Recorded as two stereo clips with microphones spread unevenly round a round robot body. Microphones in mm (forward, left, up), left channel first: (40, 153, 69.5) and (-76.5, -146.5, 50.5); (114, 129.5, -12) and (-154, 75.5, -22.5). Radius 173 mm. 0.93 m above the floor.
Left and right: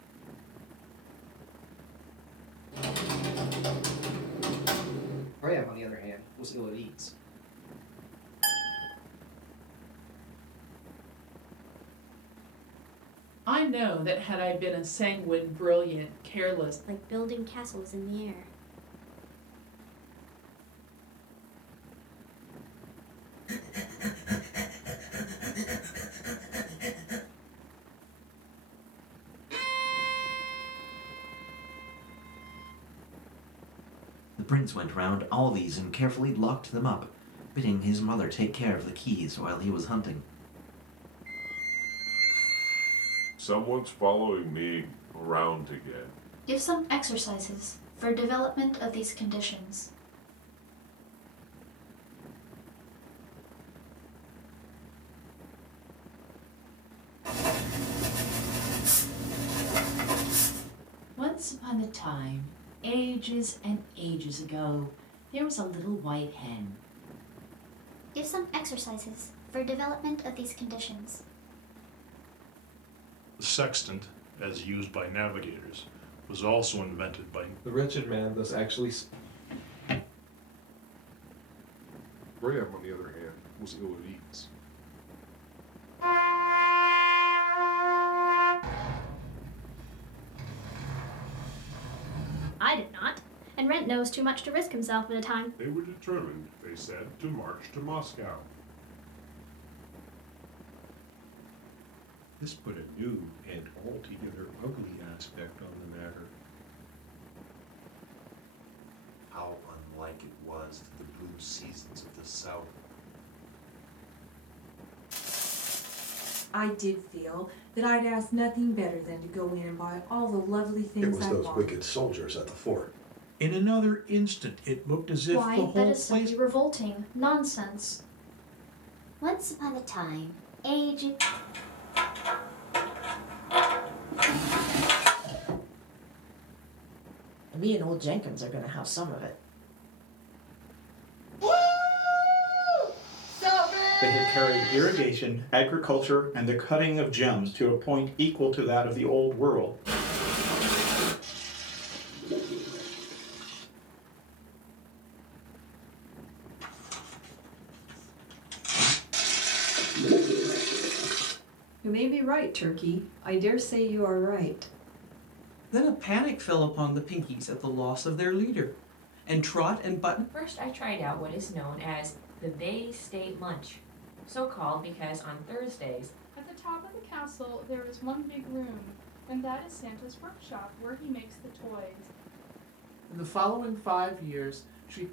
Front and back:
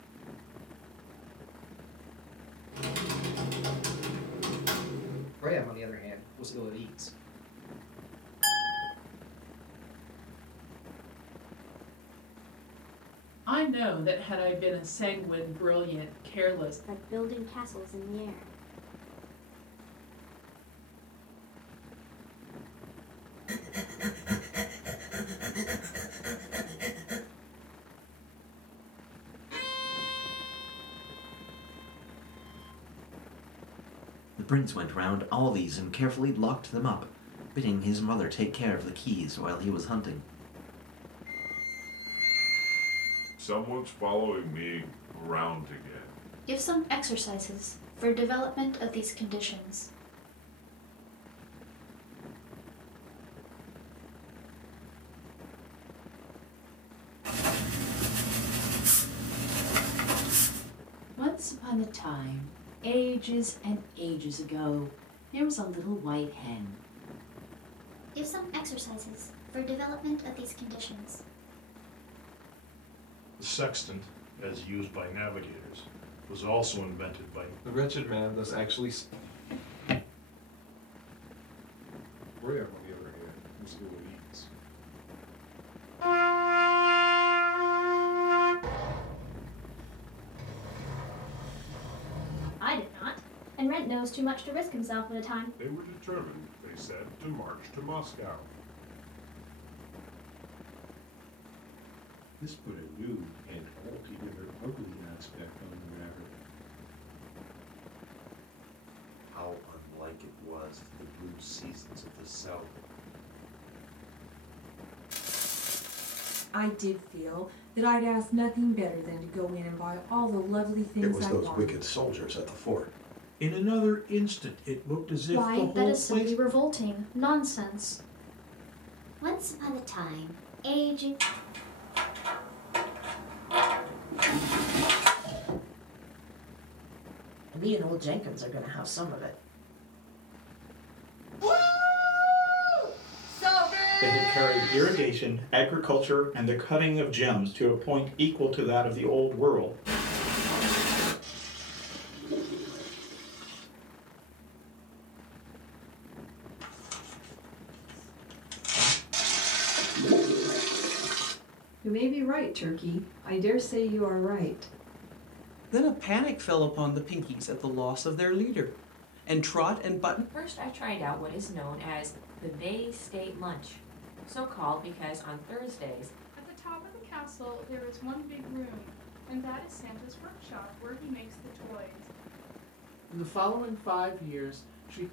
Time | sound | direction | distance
2.7 | typing on a keyboard | 145° left | 0.8 m
5.4 | a man speaking | 55° left | 1.2 m
8.4 | a clink | 155° left | 1.0 m
13.5 | a woman speaking | 45° right | 0.8 m
16.9 | a woman speaking | 75° right | 0.6 m
23.5 | breathing | 105° left | 0.9 m
29.5 | a violin | 50° right | 0.6 m
34.4 | a man speaking | 35° left | 0.5 m
41.3 | a flute | 105° right | 1.6 m
43.4 | a man speaking | straight ahead | 0.6 m
46.5 | a woman speaking | 70° left | 1.0 m
57.2 | writing | 170° left | 0.6 m
61.2 | a woman speaking | 5° right | 1.3 m
68.2 | a woman speaking | 155° right | 0.8 m
73.4 | a man speaking | 125° right | 0.7 m
77.6 | a man speaking | 5° right | 0.9 m
79.1 | a drawer | 45° left | 0.5 m
82.4 | a man speaking | 25° right | 0.5 m
86.0 | a trumpet | 40° left | 1.0 m
88.6 | a sliding door | 150° right | 0.9 m
92.6 | a woman speaking | 65° right | 0.5 m
95.6 | a man speaking | 130° right | 0.8 m
102.4 | a man speaking | 70° right | 0.7 m
109.3 | a man speaking | 100° right | 1.1 m
115.1 | frying | 70° left | 0.9 m
116.5 | a woman speaking | 150° left | 1.2 m
121.0 | a man speaking | 30° right | 1.1 m
123.4 | a man speaking | 60° right | 0.6 m
125.3 | a woman speaking | 55° left | 1.1 m
129.2 | a woman speaking | 150° left | 0.8 m
131.2 | scissors | 135° left | 0.6 m
134.1 | a drawer | 160° right | 0.6 m
137.5 | a woman speaking | 175° right | 0.7 m
141.4 | a shout | straight ahead | 1.2 m
144.0 | a man speaking | 150° left | 0.9 m
149.8 | breathing | 35° right | 1.4 m
151.2 | a toilet flushing | 175° right | 0.8 m
156.6 | tearing paper | straight ahead | 0.7 m
159.1 | a toilet flushing | 170° right | 0.5 m
161.8 | a woman speaking | 80° right | 0.9 m
165.7 | a woman speaking | 25° left | 0.6 m
170.3 | a woman speaking | 20° right | 1.2 m
176.4 | a woman speaking | straight ahead | 0.9 m
183.1 | a woman speaking | 40° right | 0.9 m